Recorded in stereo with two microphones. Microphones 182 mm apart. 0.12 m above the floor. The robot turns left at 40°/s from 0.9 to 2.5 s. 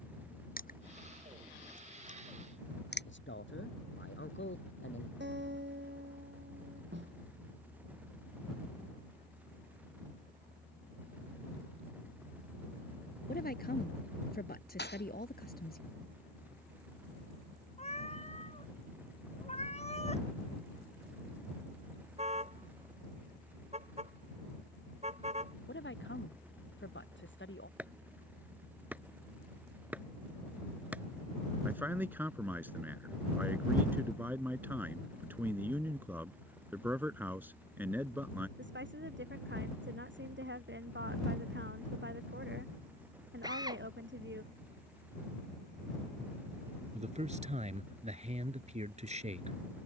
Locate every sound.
0.6 s crushing: 50° left (ahead or behind); by 3.1 s 65° left (ahead or behind)
3.1 s a man speaking: 75° left (ahead or behind)
5.2 s a guitar: 65° right (ahead or behind)
6.9 s a snare drum: 75° right (ahead or behind)
13.3 s a woman speaking: 55° left (ahead or behind)
14.8 s a thud: 60° left (ahead or behind)
17.8 s a cat meowing: 35° left (ahead or behind)
22.2 s a car horn: 35° right (ahead or behind)
25.7 s a woman speaking: 75° left (ahead or behind)
27.8 s chopping: 10° right (ahead or behind)
31.6 s a man speaking: 10° right (ahead or behind)
38.6 s a woman speaking: 70° right (ahead or behind)
43.4 s a drill: 20° right (ahead or behind)
46.9 s a man speaking: 35° right (ahead or behind)